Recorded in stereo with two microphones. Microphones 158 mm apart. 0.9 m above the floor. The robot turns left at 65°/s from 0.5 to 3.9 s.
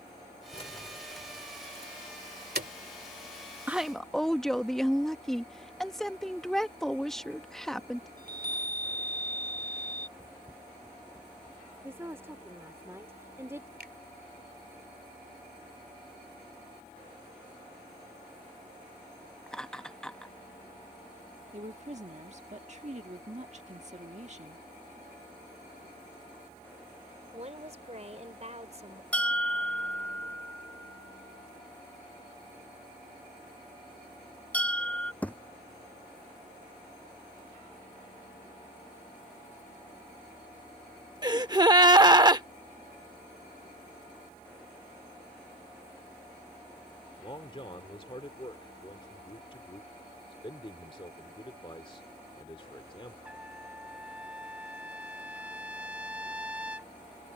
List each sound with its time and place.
0.5 s keys jangling: 40° left (ahead or behind); by 2.7 s 80° right
3.7 s a woman speaking: 10° right (ahead or behind); by 8.1 s 5° left (ahead or behind)
8.2 s a chime: 70° right (ahead or behind)
10.2 s footsteps: 5° right (ahead or behind); by 11.6 s 10° right (ahead or behind)
11.8 s a woman speaking: 15° right (ahead or behind)
13.8 s a finger snap: 80° right
19.5 s laughter: 5° left (ahead or behind)
21.5 s a woman speaking: 45° right (ahead or behind)
27.3 s a woman speaking: 45° right (ahead or behind)
29.1 s a bell: 10° left (ahead or behind)
35.2 s a thud: 10° left (ahead or behind)
41.2 s a gasp: 25° right (ahead or behind)
47.2 s a man speaking: 35° left (ahead or behind)
53.2 s a trumpet: 10° right (ahead or behind)